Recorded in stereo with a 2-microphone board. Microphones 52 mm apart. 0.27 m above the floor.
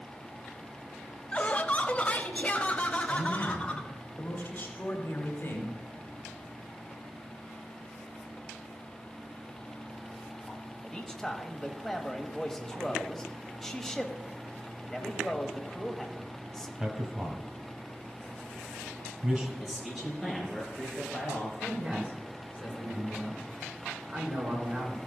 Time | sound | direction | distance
1.3 | laughter | 25° left (ahead or behind) | 1.0 m
3.1 | a man speaking | 40° left (ahead or behind) | 1.7 m
10.8 | a man speaking | 10° left (ahead or behind) | 1.3 m
16.8 | a man speaking | 20° right (ahead or behind) | 1.4 m
19.6 | a man speaking | 5° right (ahead or behind) | 4.5 m
21.6 | a man speaking | 30° right (ahead or behind) | 4 m